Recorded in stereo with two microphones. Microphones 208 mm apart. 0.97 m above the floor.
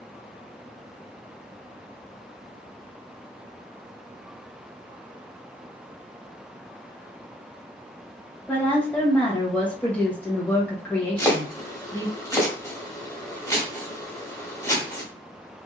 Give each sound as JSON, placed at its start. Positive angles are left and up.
{"t": 8.5, "sound": "a woman speaking", "side_deg": 5, "distance_m": 1.0}
{"t": 11.2, "sound": "chopping", "side_deg": 15, "distance_m": 1.0}